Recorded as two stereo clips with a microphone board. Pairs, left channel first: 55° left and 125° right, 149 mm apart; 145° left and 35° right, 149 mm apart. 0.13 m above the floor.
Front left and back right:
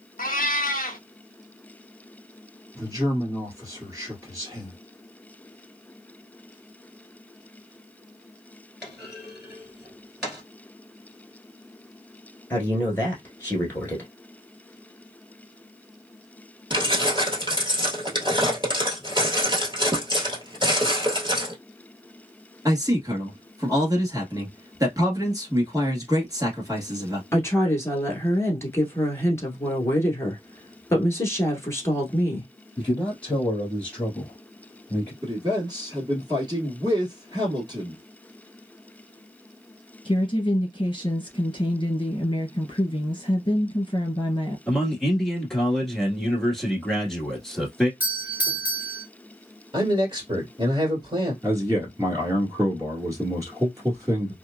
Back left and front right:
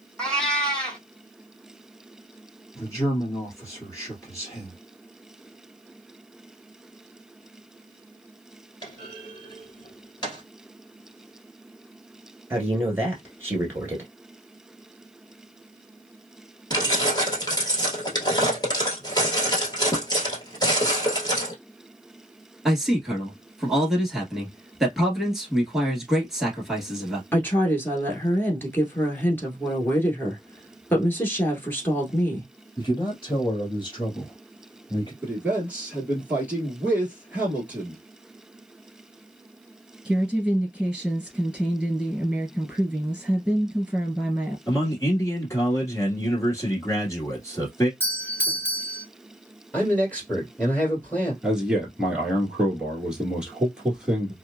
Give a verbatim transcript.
The German officer shook his head. How do you know that? She retorted. I see, Colonel, from all that is happening, that Providence requires great sacrifices of us. I tried as I let her in to give her a hint of what awaited her, but Missus Shadd forestalled me. We cannot tell her of his trouble. But events have been fighting with Hamilton. Curative indications contained in the American provings have been confirmed by my... Among Indian college and university graduates, a fit... I'm an expert, and I have a plan. As yet, my iron crowbar was the most hopeful thing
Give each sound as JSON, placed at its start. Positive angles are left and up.
{"t": 0.2, "sound": "a cat meowing", "azimuth_deg": 60, "distance_m": 0.6}
{"t": 2.8, "sound": "a man speaking", "azimuth_deg": -165, "distance_m": 1.9}
{"t": 8.8, "sound": "a clunk", "azimuth_deg": 145, "distance_m": 1.9}
{"t": 12.5, "sound": "a man speaking", "azimuth_deg": 10, "distance_m": 1.1}
{"t": 16.7, "sound": "keys jangling", "azimuth_deg": -165, "distance_m": 1.2}
{"t": 22.6, "sound": "a man speaking", "azimuth_deg": -120, "distance_m": 1.1}
{"t": 27.3, "sound": "a woman speaking", "azimuth_deg": 95, "distance_m": 1.1}
{"t": 32.8, "sound": "a man speaking", "azimuth_deg": 125, "distance_m": 1.4}
{"t": 35.2, "sound": "a man speaking", "azimuth_deg": -105, "distance_m": 1.2}
{"t": 40.0, "sound": "a woman speaking", "azimuth_deg": 45, "distance_m": 1.9}
{"t": 44.7, "sound": "a man speaking", "azimuth_deg": 140, "distance_m": 1.2}
{"t": 48.0, "sound": "a doorbell", "azimuth_deg": -175, "distance_m": 1.8}
{"t": 49.7, "sound": "a man speaking", "azimuth_deg": -140, "distance_m": 1.8}
{"t": 51.4, "sound": "a man speaking", "azimuth_deg": -105, "distance_m": 1.6}